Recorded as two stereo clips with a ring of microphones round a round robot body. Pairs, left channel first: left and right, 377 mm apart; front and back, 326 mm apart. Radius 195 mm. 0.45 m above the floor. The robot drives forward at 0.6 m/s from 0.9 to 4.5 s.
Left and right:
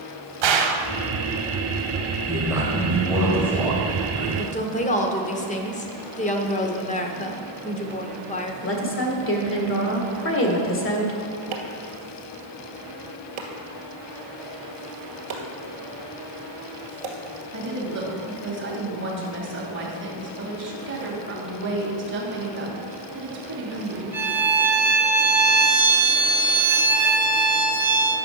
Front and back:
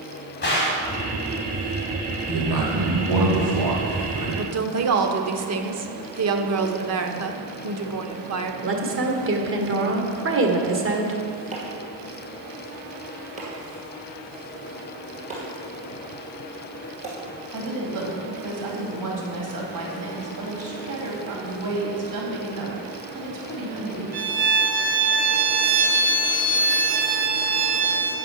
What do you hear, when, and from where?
0.4 s a gunshot: 65° right, 1.1 m
2.3 s a man speaking: 170° right, 2.5 m; by 4.3 s 175° right, 3.5 m
4.4 s a woman speaking: 155° left, 1.0 m
8.6 s a woman speaking: 140° left, 1.6 m
11.5 s chopping: 105° right, 2 m
17.5 s a woman speaking: 150° right, 2.5 m
24.1 s a violin: 165° right, 1.2 m